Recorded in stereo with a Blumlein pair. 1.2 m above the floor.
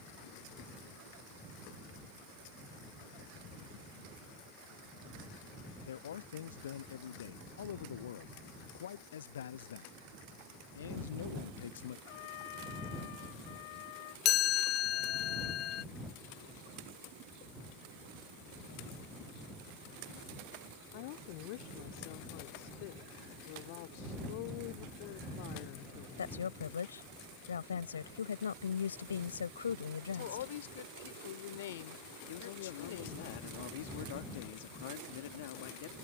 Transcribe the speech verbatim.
There are things done every day all over the world quite as bad as that. And nobody makes much. I often wish myself on a spit to revolve slowly before the fire. That's your privilege, Ralph answered, who had not been used to being so crudely addressed. Oh, all these good people you name. It was only a moment that, while these were dark days, a crime committed now might get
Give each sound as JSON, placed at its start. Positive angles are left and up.
{"t": 5.9, "sound": "a man speaking", "azimuth_deg": 65}
{"t": 12.1, "sound": "a trumpet", "azimuth_deg": 50}
{"t": 14.2, "sound": "a chime", "azimuth_deg": 35}
{"t": 20.9, "sound": "a woman speaking", "azimuth_deg": 45}
{"t": 26.2, "sound": "a woman speaking", "azimuth_deg": 70}
{"t": 30.1, "sound": "a woman speaking", "azimuth_deg": 60}
{"t": 32.3, "sound": "a man speaking", "azimuth_deg": 55}